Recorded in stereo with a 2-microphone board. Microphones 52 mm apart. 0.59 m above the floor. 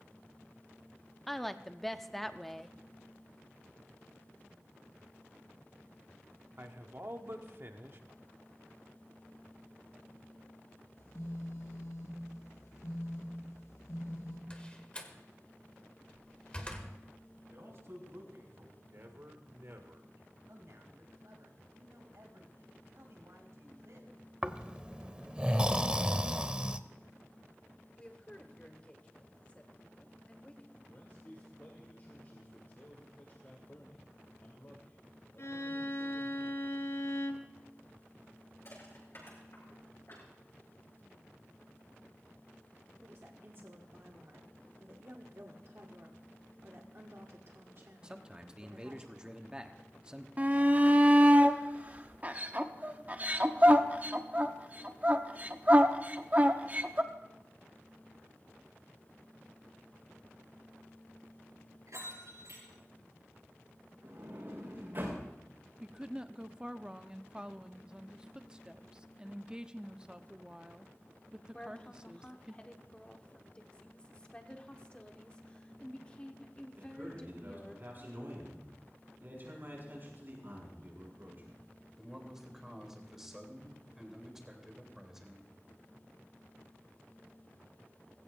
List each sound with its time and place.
1.3 s a woman speaking: 5° left (ahead or behind), 0.6 m
6.6 s a man speaking: 50° right (ahead or behind), 1.1 m
11.0 s a phone buzzing: 75° left (ahead or behind), 4 m
14.5 s a door slam: 20° left (ahead or behind), 1.4 m
17.5 s a man speaking: 60° right (ahead or behind), 4 m
18.8 s a man speaking: 55° right (ahead or behind), 2 m
20.5 s a man speaking: 70° right (ahead or behind), 3 m
24.4 s snoring: 20° right (ahead or behind), 0.6 m
28.0 s a woman speaking: 25° left (ahead or behind), 1.6 m
30.9 s a man speaking: 45° left (ahead or behind), 1.9 m
35.4 s a violin: 60° left (ahead or behind), 1.3 m
38.6 s crushing: 50° left (ahead or behind), 8.5 m
43.0 s a woman speaking: 50° right (ahead or behind), 1.2 m
48.0 s a man speaking: 15° right (ahead or behind), 1.0 m
50.4 s a shout: 30° right (ahead or behind), 1.0 m
61.9 s a bell: 85° right, 7 m
64.0 s a sliding door: 45° right (ahead or behind), 7 m
65.8 s a woman speaking: 15° right (ahead or behind), 0.6 m
71.5 s a woman speaking: 20° left (ahead or behind), 1.4 m
76.8 s a man speaking: 40° right (ahead or behind), 5.5 m
82.0 s a man speaking: 5° right (ahead or behind), 3 m